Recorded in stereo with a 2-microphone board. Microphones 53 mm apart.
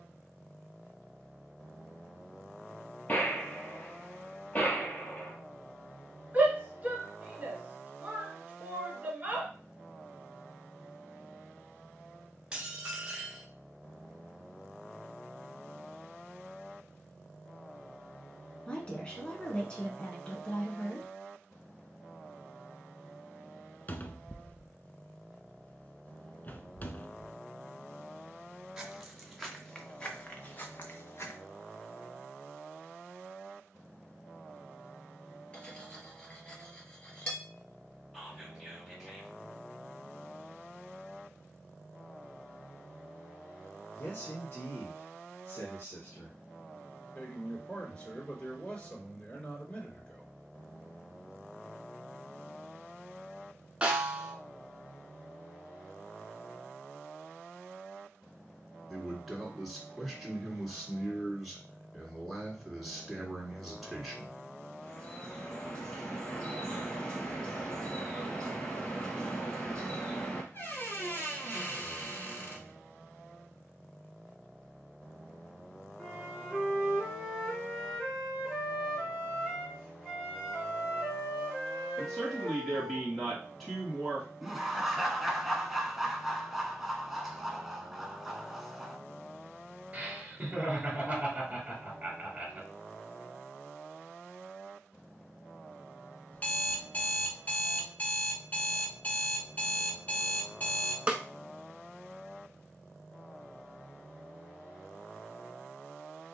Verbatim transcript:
Mister Penis, turn toward the mouth. My dear, shall I relate to you an anecdote that I have heard? Yes, indeed, said his sister. Begging your pardon, sir, but there was someone there not a minute ago. They would doubtless question him with sneers and laugh at his stammering hesitation. And certainly there being not two more...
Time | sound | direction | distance
3.1 | a gunshot | 35° left (ahead or behind) | 1.6 m
6.3 | a shout | 30° right (ahead or behind) | 1.8 m
12.5 | dishes clattering | 15° right (ahead or behind) | 1.3 m
18.7 | a woman speaking | 20° left (ahead or behind) | 1.1 m
23.9 | a cupboard door | 35° left (ahead or behind) | 0.5 m
28.8 | footsteps | 10° right (ahead or behind) | 1.6 m
35.5 | cutlery clinking | 15° left (ahead or behind) | 1.5 m
38.1 | whispering | centre (ahead or behind) | 3.5 m
44.0 | a man speaking | 45° left (ahead or behind) | 2 m
47.1 | a man speaking | 20° left (ahead or behind) | 2.5 m
53.8 | a snare drum | 20° right (ahead or behind) | 1.2 m
58.9 | a man speaking | centre (ahead or behind) | 2 m
64.8 | dripping | 20° left (ahead or behind) | 1.9 m
70.5 | a squeak | 40° left (ahead or behind) | 2 m
76.0 | a flute | 5° left (ahead or behind) | 3 m
82.0 | a man speaking | 10° left (ahead or behind) | 2.5 m
84.4 | laughter | 5° right (ahead or behind) | 1.0 m
89.9 | laughter | 20° right (ahead or behind) | 2.5 m
96.3 | an alarm clock | 30° left (ahead or behind) | 0.8 m
101.1 | a snare drum | 20° right (ahead or behind) | 0.7 m